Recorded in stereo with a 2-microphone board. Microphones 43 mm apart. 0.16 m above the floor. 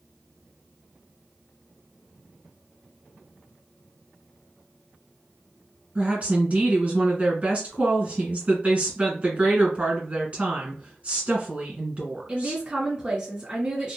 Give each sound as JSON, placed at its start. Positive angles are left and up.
{"t": 6.0, "sound": "a woman speaking", "side_deg": -30, "distance_m": 1.8}
{"t": 12.3, "sound": "a woman speaking", "side_deg": -25, "distance_m": 1.4}